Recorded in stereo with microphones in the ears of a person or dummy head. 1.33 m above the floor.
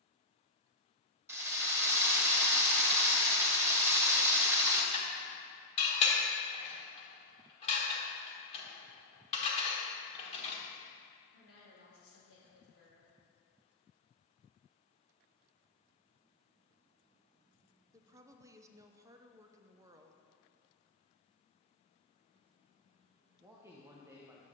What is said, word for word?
Banana lost something on its burger. There probably is no harder work in the world. Walking one day by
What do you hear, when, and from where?
1.3 s a drill: 15° right (ahead or behind), 1.2 m
4.9 s dishes clattering: 35° left (ahead or behind), 1.3 m
11.3 s a woman speaking: 60° left (ahead or behind), 2.5 m
17.9 s a woman speaking: 15° right (ahead or behind), 0.5 m
23.4 s a man speaking: 15° right (ahead or behind), 0.6 m